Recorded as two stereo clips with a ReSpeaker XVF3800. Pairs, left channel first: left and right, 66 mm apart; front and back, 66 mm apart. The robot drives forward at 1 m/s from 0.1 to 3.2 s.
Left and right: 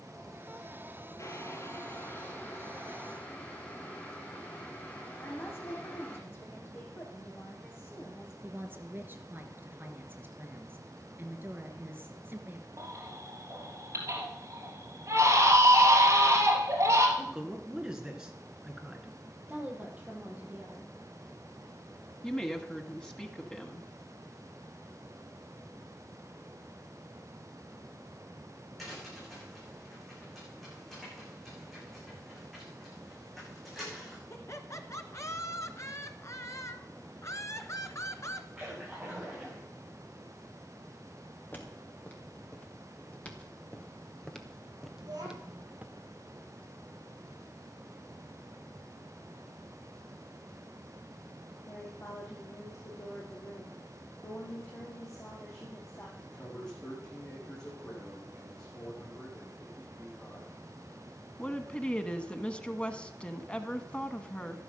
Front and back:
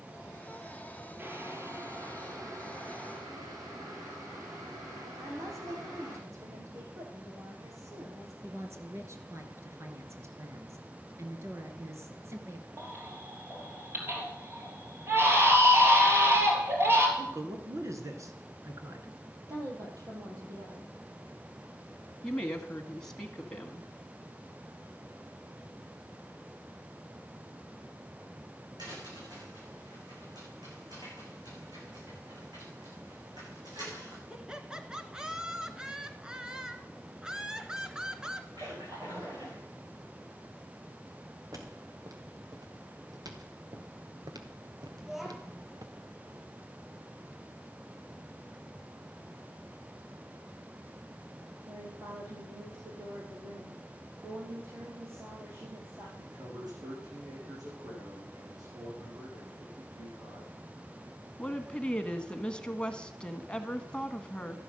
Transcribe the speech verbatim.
I must make arrangements for him to be put into one as soon as he wants a rich wife to finance his plans, and Medora is simply Uncle, what is this? I cried. Dolly looked from one to the other. You may have heard me speak of him. Followed him into the door of the room, and when he turned, he saw that she had stopped. It covers thirteen acres of ground and is four hundred fifty feet high. What a pity it is that Mister Weston ever thought of her.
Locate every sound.
1.2 s boiling: 125° left, 1.6 m; by 6.2 s 155° left, 3 m
5.2 s a woman speaking: 145° left, 6.5 m
8.4 s a woman speaking: 140° right, 2.5 m
12.8 s a baby crying: 125° right, 3 m
17.2 s a man speaking: 170° right, 2.5 m
19.5 s a woman speaking: 155° right, 5 m
22.2 s a woman speaking: 55° left, 1.3 m
28.8 s a crack: straight behind, 10 m
34.3 s laughter: 105° left, 1.5 m
38.6 s a splash: 170° right, 9.5 m
41.5 s footsteps: 150° left, 4 m; by 46.0 s 150° right, 1.3 m
45.0 s a child speaking: 95° right, 5.5 m
51.7 s a woman speaking: 135° left, 6.5 m
56.2 s a man speaking: 170° left, 8.5 m
61.4 s a woman speaking: 50° left, 1.0 m